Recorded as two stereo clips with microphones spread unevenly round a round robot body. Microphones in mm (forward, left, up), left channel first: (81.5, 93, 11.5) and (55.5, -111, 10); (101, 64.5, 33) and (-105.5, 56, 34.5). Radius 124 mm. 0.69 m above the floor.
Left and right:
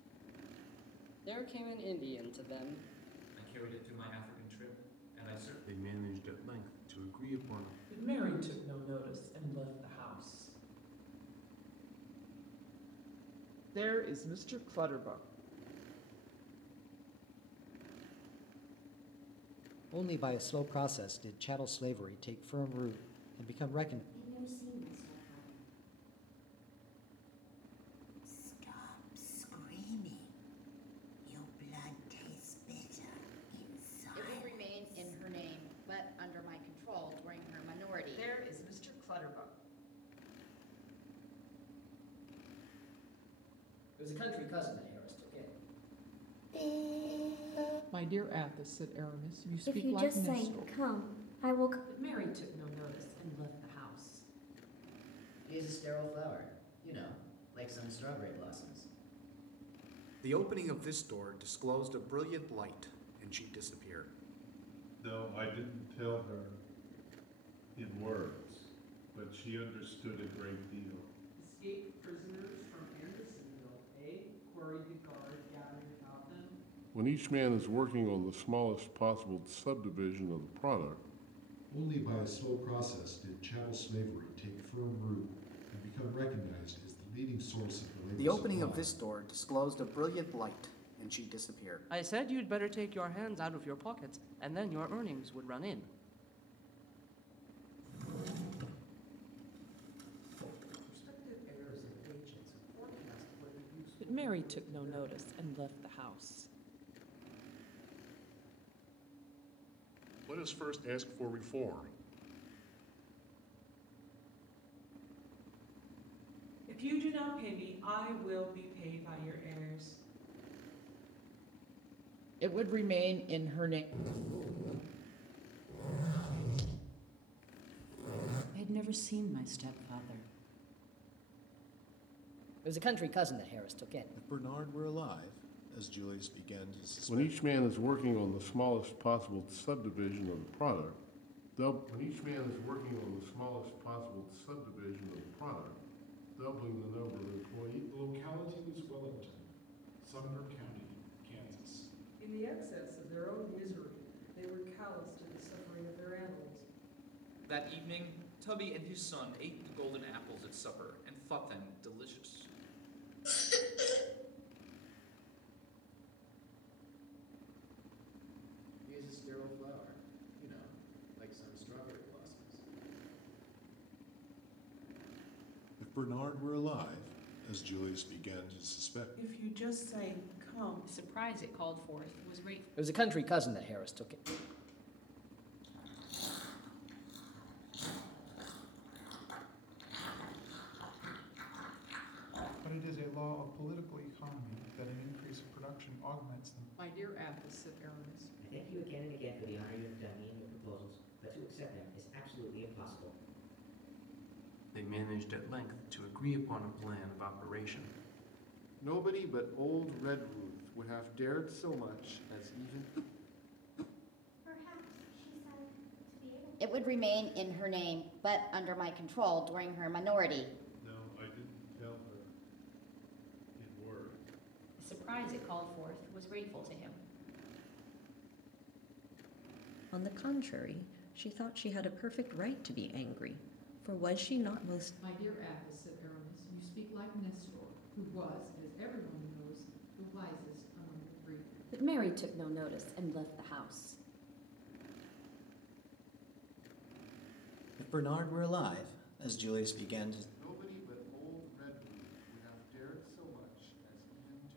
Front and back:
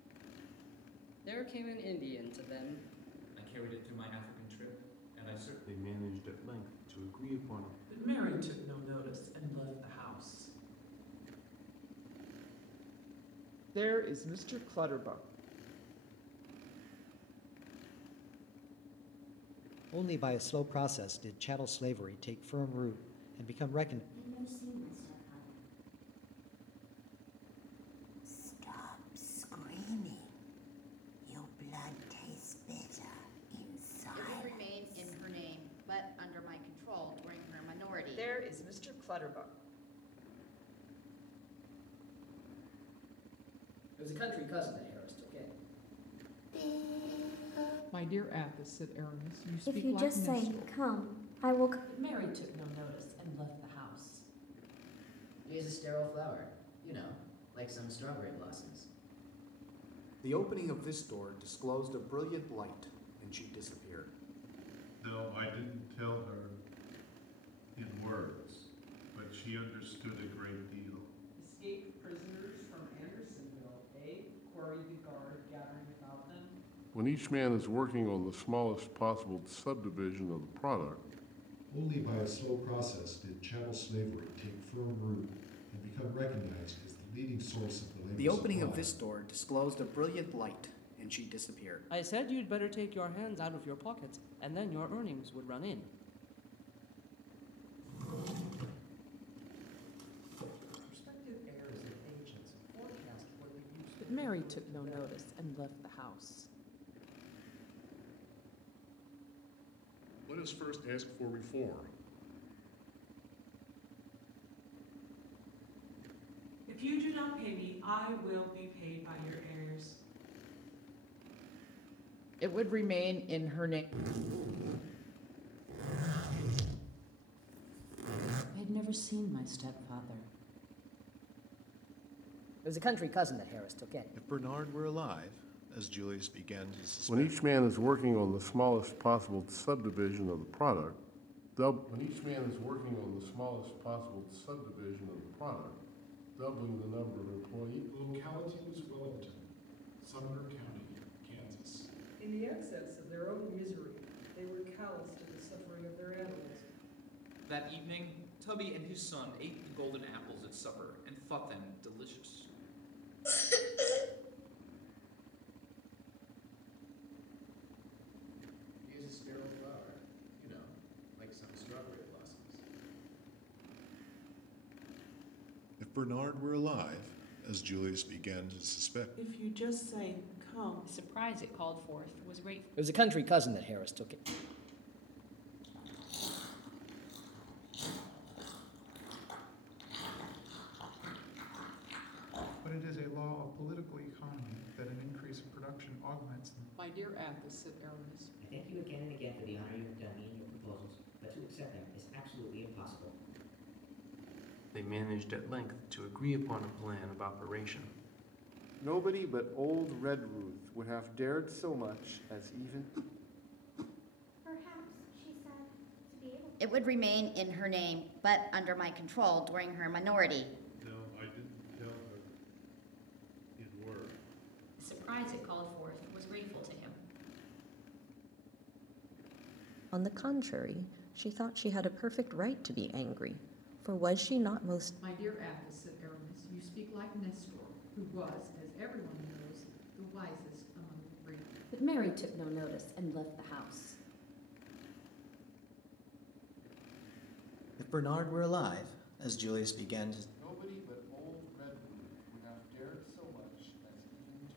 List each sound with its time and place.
1.3 s a man speaking: 25° left, 1.4 m
3.4 s a man speaking: 65° left, 8.5 m
5.7 s a man speaking: 85° right, 1.5 m
7.9 s a woman speaking: 165° right, 3.5 m
13.8 s a woman speaking: 140° right, 0.6 m
19.9 s a man speaking: 35° left, 0.6 m
24.1 s a woman speaking: 80° left, 9.5 m
28.2 s whispering: 75° left, 0.6 m
34.1 s a woman speaking: 145° right, 1.5 m
38.2 s a woman speaking: 90° left, 2.5 m
44.0 s a man speaking: 100° left, 8 m
46.5 s singing: 25° left, 1.0 m
47.9 s a woman speaking: 45° right, 0.6 m
49.7 s a woman speaking: 75° left, 1.4 m
51.9 s a woman speaking: 115° left, 5.5 m
55.5 s a man speaking: 70° left, 8.5 m
60.2 s a man speaking: 70° right, 1.2 m
65.0 s a man speaking: 160° left, 5 m
71.4 s a woman speaking: 95° left, 5 m
76.9 s a man speaking: 85° right, 0.6 m
81.7 s a man speaking: 50° left, 5 m
88.2 s a man speaking: 20° left, 1.1 m
91.9 s a woman speaking: 15° right, 0.7 m
97.8 s a drawer: 150° right, 3.5 m
100.9 s a woman speaking: 130° left, 4.5 m
104.0 s a woman speaking: 60° right, 0.6 m
110.3 s a man speaking: 10° right, 1.2 m
116.7 s a woman speaking: 175° left, 3 m
122.4 s a woman speaking: 90° right, 0.6 m
123.9 s a zipper: 155° left, 1.0 m
128.5 s a woman speaking: 120° right, 1.2 m
132.7 s a man speaking: 110° right, 0.5 m
134.2 s a man speaking: 105° left, 0.6 m
137.1 s a man speaking: 110° left, 0.6 m
141.9 s a man speaking: 115° left, 3.5 m
147.9 s a man speaking: 170° left, 6 m
152.2 s a woman speaking: 130° left, 3.5 m
157.5 s a man speaking: 140° right, 1.9 m
163.2 s a baby crying: 80° left, 1.9 m
168.9 s a man speaking: 145° left, 6 m
175.8 s a man speaking: 145° left, 0.9 m
179.2 s a woman speaking: 65° left, 2.5 m
180.8 s a woman speaking: 55° left, 1.5 m
182.8 s a man speaking: 170° left, 0.6 m
184.2 s a gunshot: 120° left, 2.0 m
185.6 s chewing: 60° left, 8.5 m
192.6 s a man speaking: 30° left, 2 m
196.8 s a woman speaking: 120° left, 1.7 m
198.4 s a man speaking: 55° left, 9.5 m
204.7 s a man speaking: 95° left, 2.0 m
208.8 s a man speaking: 105° left, 1.2 m
212.9 s a whoosh: 110° left, 1.1 m
214.4 s a woman speaking: 100° left, 3 m
216.6 s a woman speaking: 165° right, 0.8 m
220.8 s a man speaking: 140° left, 1.7 m
224.8 s a woman speaking: 165° left, 3.5 m
229.9 s a woman speaking: 115° left, 0.6 m
235.0 s a woman speaking: 90° left, 9 m
241.7 s a woman speaking: 50° right, 1.2 m
247.8 s a man speaking: 50° left, 1.0 m
250.3 s a man speaking: 65° left, 3.5 m